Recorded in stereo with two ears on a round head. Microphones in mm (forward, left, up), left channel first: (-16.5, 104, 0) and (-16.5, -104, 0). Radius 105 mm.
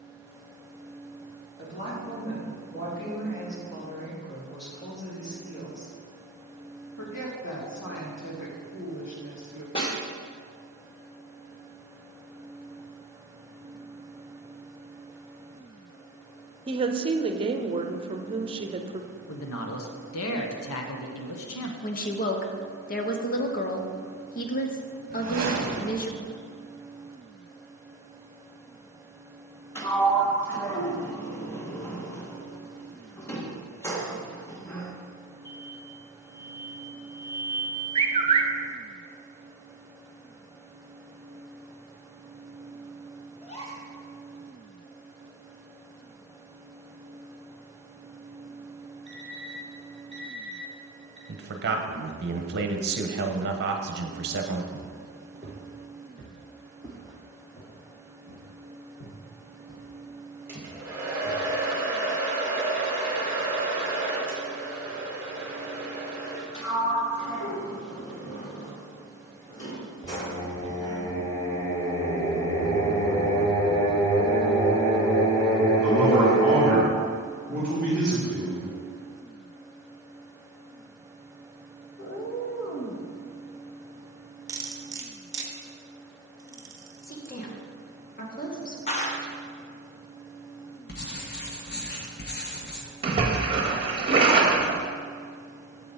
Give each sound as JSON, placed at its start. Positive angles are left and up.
{"t": 1.6, "sound": "a woman speaking", "side_deg": 50, "distance_m": 3.0}
{"t": 7.0, "sound": "a woman speaking", "side_deg": 75, "distance_m": 2.0}
{"t": 9.8, "sound": "a snare drum", "side_deg": 25, "distance_m": 1.4}
{"t": 16.7, "sound": "a woman speaking", "side_deg": -25, "distance_m": 0.7}
{"t": 19.3, "sound": "a man speaking", "side_deg": 65, "distance_m": 0.9}
{"t": 21.8, "sound": "a woman speaking", "side_deg": 40, "distance_m": 0.8}
{"t": 25.1, "sound": "a whoosh", "side_deg": -40, "distance_m": 1.2}
{"t": 29.8, "sound": "a sliding door", "side_deg": 10, "distance_m": 1.0}
{"t": 35.5, "sound": "an explosion", "side_deg": 45, "distance_m": 3.0}
{"t": 38.0, "sound": "a bird", "side_deg": -25, "distance_m": 0.6}
{"t": 43.4, "sound": "a gasp", "side_deg": 30, "distance_m": 1.9}
{"t": 49.1, "sound": "an alarm clock", "side_deg": -25, "distance_m": 2.5}
{"t": 51.3, "sound": "a man speaking", "side_deg": -45, "distance_m": 0.9}
{"t": 54.7, "sound": "footsteps", "side_deg": -20, "distance_m": 1.8}
{"t": 60.5, "sound": "a hair dryer", "side_deg": -10, "distance_m": 1.8}
{"t": 66.5, "sound": "a sliding door", "side_deg": 30, "distance_m": 2.0}
{"t": 70.0, "sound": "singing", "side_deg": 20, "distance_m": 1.7}
{"t": 75.8, "sound": "a man speaking", "side_deg": 5, "distance_m": 2.5}
{"t": 82.0, "sound": "a cat meowing", "side_deg": 45, "distance_m": 1.2}
{"t": 84.5, "sound": "cutlery clinking", "side_deg": -15, "distance_m": 1.0}
{"t": 87.0, "sound": "a woman speaking", "side_deg": 40, "distance_m": 1.8}
{"t": 88.9, "sound": "a clap", "side_deg": 30, "distance_m": 0.9}
{"t": 90.9, "sound": "writing", "side_deg": 45, "distance_m": 1.4}
{"t": 93.0, "sound": "a splash", "side_deg": -25, "distance_m": 1.1}